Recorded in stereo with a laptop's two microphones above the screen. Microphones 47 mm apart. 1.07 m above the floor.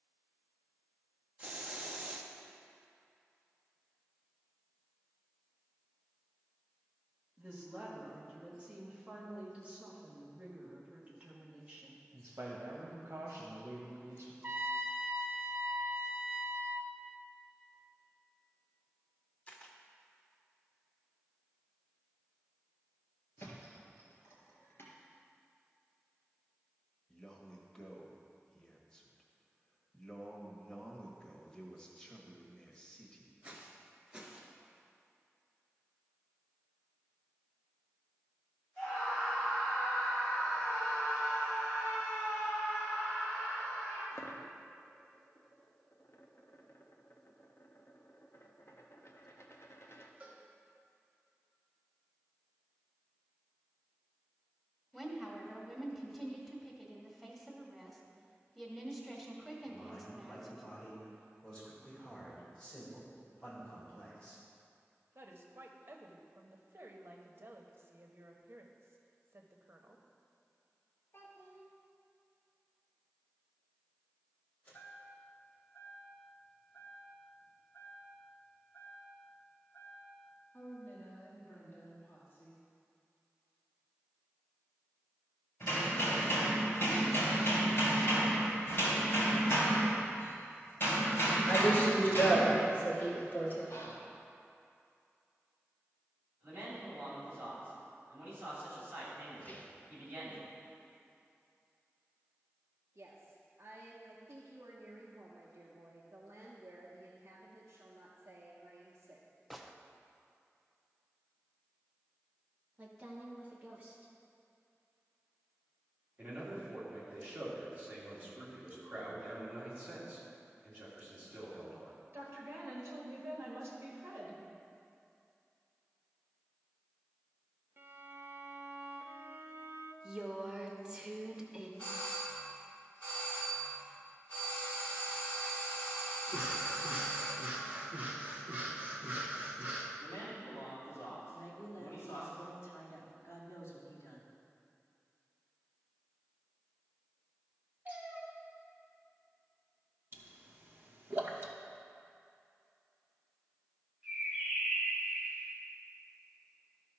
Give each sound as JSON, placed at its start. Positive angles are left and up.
{"t": 1.4, "sound": "a hiss", "side_deg": -25, "distance_m": 0.8}
{"t": 7.4, "sound": "a woman speaking", "side_deg": -30, "distance_m": 1.5}
{"t": 12.1, "sound": "a man speaking", "side_deg": -70, "distance_m": 1.3}
{"t": 14.4, "sound": "a trumpet", "side_deg": -50, "distance_m": 1.4}
{"t": 19.5, "sound": "a camera shutter", "side_deg": 30, "distance_m": 1.0}
{"t": 23.4, "sound": "a thud", "side_deg": 50, "distance_m": 1.8}
{"t": 27.1, "sound": "a man speaking", "side_deg": 15, "distance_m": 1.5}
{"t": 33.4, "sound": "footsteps", "side_deg": -25, "distance_m": 1.1}
{"t": 38.8, "sound": "a scream", "side_deg": 15, "distance_m": 3.0}
{"t": 44.2, "sound": "a dropped coin", "side_deg": 60, "distance_m": 0.6}
{"t": 50.2, "sound": "a cowbell", "side_deg": -35, "distance_m": 1.1}
{"t": 54.9, "sound": "a woman speaking", "side_deg": 0, "distance_m": 1.5}
{"t": 59.7, "sound": "a man speaking", "side_deg": 15, "distance_m": 3.5}
{"t": 65.2, "sound": "a woman speaking", "side_deg": -50, "distance_m": 1.1}
{"t": 71.1, "sound": "a child speaking", "side_deg": 55, "distance_m": 1.9}
{"t": 74.7, "sound": "a chime", "side_deg": 25, "distance_m": 2.5}
{"t": 80.5, "sound": "a woman speaking", "side_deg": 45, "distance_m": 1.7}
{"t": 85.6, "sound": "hammering", "side_deg": 45, "distance_m": 2.5}
{"t": 91.5, "sound": "a woman speaking", "side_deg": 35, "distance_m": 1.7}
{"t": 93.7, "sound": "whispering", "side_deg": 65, "distance_m": 1.5}
{"t": 96.4, "sound": "a man speaking", "side_deg": -40, "distance_m": 3.5}
{"t": 99.4, "sound": "whispering", "side_deg": 30, "distance_m": 0.8}
{"t": 103.0, "sound": "a woman speaking", "side_deg": -60, "distance_m": 0.9}
{"t": 109.5, "sound": "a gunshot", "side_deg": 0, "distance_m": 0.6}
{"t": 112.8, "sound": "a woman speaking", "side_deg": -30, "distance_m": 1.1}
{"t": 116.2, "sound": "a man speaking", "side_deg": -35, "distance_m": 2.0}
{"t": 122.1, "sound": "a woman speaking", "side_deg": -60, "distance_m": 1.7}
{"t": 127.8, "sound": "a violin", "side_deg": -50, "distance_m": 0.6}
{"t": 130.0, "sound": "a woman speaking", "side_deg": -15, "distance_m": 1.3}
{"t": 131.8, "sound": "a doorbell", "side_deg": 25, "distance_m": 2.5}
{"t": 136.3, "sound": "breathing", "side_deg": -35, "distance_m": 0.9}
{"t": 140.0, "sound": "a man speaking", "side_deg": 70, "distance_m": 1.9}
{"t": 141.3, "sound": "a woman speaking", "side_deg": 80, "distance_m": 2.0}
{"t": 147.8, "sound": "a cat meowing", "side_deg": -35, "distance_m": 0.9}
{"t": 150.1, "sound": "a pop", "side_deg": -40, "distance_m": 0.9}
{"t": 154.0, "sound": "a bird", "side_deg": -10, "distance_m": 2.0}